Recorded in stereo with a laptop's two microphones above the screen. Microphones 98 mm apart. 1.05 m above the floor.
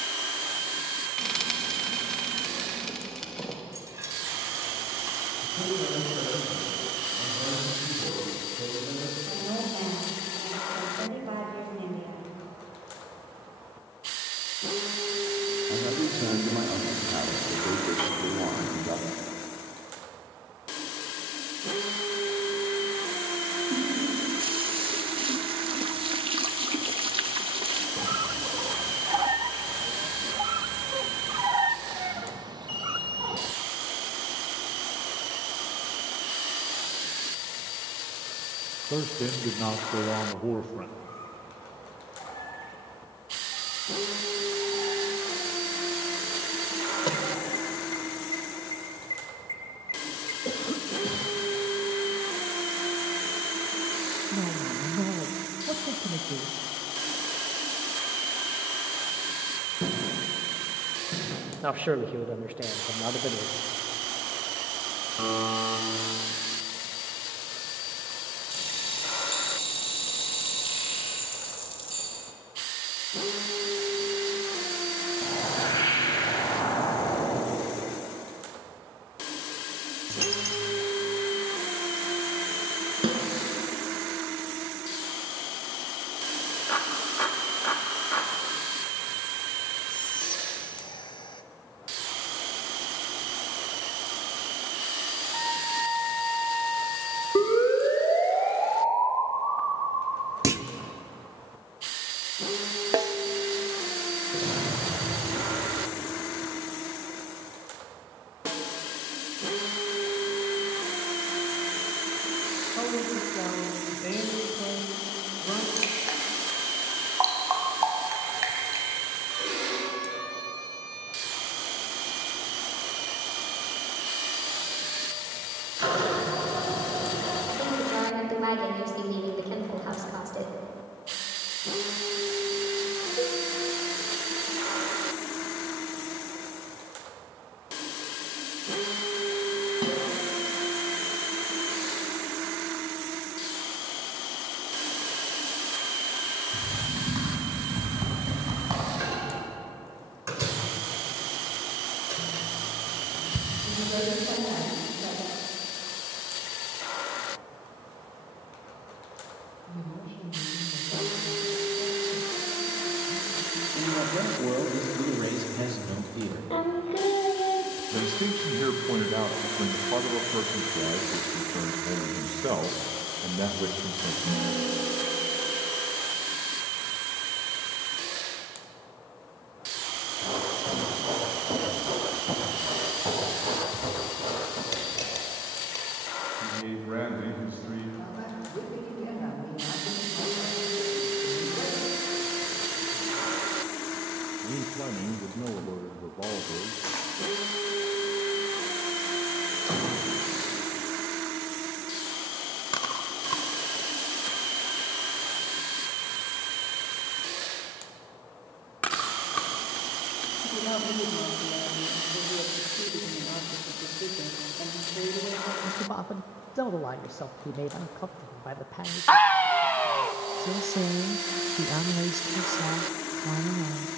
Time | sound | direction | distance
1.2 | frying | 5° left (ahead or behind) | 2 m
3.7 | a chime | 30° right (ahead or behind) | 3.5 m
5.4 | a man speaking | 55° right (ahead or behind) | 5.5 m
9.3 | a woman speaking | 60° right (ahead or behind) | 4.5 m
15.7 | a man speaking | 55° right (ahead or behind) | 2.5 m
18.0 | a piano | centre (ahead or behind) | 6.5 m
23.7 | a running tap | 65° right (ahead or behind) | 0.7 m
28.0 | a squeak | 45° right (ahead or behind) | 0.6 m
32.7 | an alarm | 15° left (ahead or behind) | 6 m
38.9 | a man speaking | 10° left (ahead or behind) | 0.7 m
41.0 | a squeak | 35° left (ahead or behind) | 4 m
47.1 | an alarm | 45° left (ahead or behind) | 3.5 m
50.5 | a cough | 55° left (ahead or behind) | 2 m
54.3 | a woman speaking | 50° right (ahead or behind) | 1.1 m
59.8 | footsteps | 10° right (ahead or behind) | 4 m
61.6 | a man speaking | 15° right (ahead or behind) | 1.2 m
65.2 | a buzzer | 15° right (ahead or behind) | 6 m
68.5 | keys jangling | 75° left (ahead or behind) | 2.5 m
75.2 | a whoosh | 40° left (ahead or behind) | 2.5 m
80.1 | a dropped coin | 25° right (ahead or behind) | 1.0 m
83.0 | a snare drum | 60° right (ahead or behind) | 3.5 m
86.7 | a clap | 25° left (ahead or behind) | 1.7 m
89.9 | whispering | 50° left (ahead or behind) | 1.2 m
95.3 | a trumpet | 5° left (ahead or behind) | 4 m
97.3 | a siren | 40° left (ahead or behind) | 4.5 m
100.4 | a clunk | 35° right (ahead or behind) | 0.8 m
102.9 | a snare drum | 40° right (ahead or behind) | 0.7 m
104.3 | an explosion | 65° right (ahead or behind) | 8.5 m
108.5 | a snare drum | 25° right (ahead or behind) | 2.5 m
112.7 | a woman speaking | 10° left (ahead or behind) | 4.5 m
115.8 | dripping | 30° right (ahead or behind) | 2.5 m
119.3 | a violin | 5° right (ahead or behind) | 8 m
125.8 | a drill | 45° right (ahead or behind) | 8.5 m
127.5 | a woman speaking | 40° right (ahead or behind) | 3.5 m
133.2 | a cowbell | 40° left (ahead or behind) | 1.9 m
139.8 | a snare drum | 55° right (ahead or behind) | 5 m
146.5 | typing on a keyboard | 45° right (ahead or behind) | 7.5 m
149.0 | a microwave | 30° right (ahead or behind) | 4 m
153.7 | a woman speaking | 65° right (ahead or behind) | 6 m
159.7 | a woman speaking | 25° left (ahead or behind) | 4 m
163.8 | a man speaking | 60° right (ahead or behind) | 2.5 m
166.5 | singing | 90° left | 1.0 m
167.9 | a man speaking | 50° right (ahead or behind) | 1.3 m
174.2 | a guitar | 65° right (ahead or behind) | 8.5 m
180.2 | running footsteps | 40° right (ahead or behind) | 7 m
184.7 | a camera shutter | 30° left (ahead or behind) | 6.5 m
186.4 | a man speaking | 20° right (ahead or behind) | 5.5 m
188.0 | a man speaking | 30° left (ahead or behind) | 3.5 m
194.4 | a man speaking | 30° left (ahead or behind) | 0.6 m
196.8 | a dropped coin | 25° left (ahead or behind) | 2.5 m
199.7 | a door slam | 20° right (ahead or behind) | 3.5 m
202.7 | chewing | 50° left (ahead or behind) | 1.0 m
208.8 | chewing | 15° left (ahead or behind) | 3 m
210.4 | a woman speaking | 80° left | 2.5 m
215.6 | a man speaking | 30° left (ahead or behind) | 0.7 m
219.1 | a scream | 15° left (ahead or behind) | 1.0 m
220.4 | a woman speaking | 30° right (ahead or behind) | 0.5 m